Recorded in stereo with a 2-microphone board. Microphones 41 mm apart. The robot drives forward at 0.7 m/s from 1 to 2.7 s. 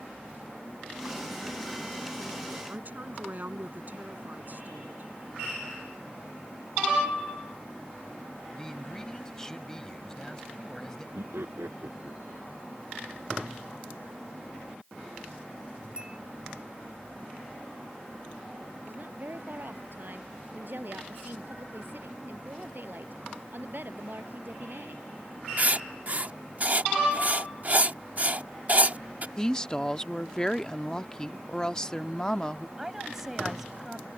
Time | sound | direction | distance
2.7 | a woman speaking | 45° right (ahead or behind) | ?
8.5 | a man speaking | 15° left (ahead or behind) | ?
11.2 | laughter | 65° right (ahead or behind) | ?
16.0 | a bell | 25° right (ahead or behind) | ?
18.8 | a woman speaking | 55° right (ahead or behind) | ?
25.6 | writing | 40° right (ahead or behind) | ?
29.4 | a woman speaking | 20° left (ahead or behind) | ?
32.8 | a woman speaking | 15° right (ahead or behind) | ?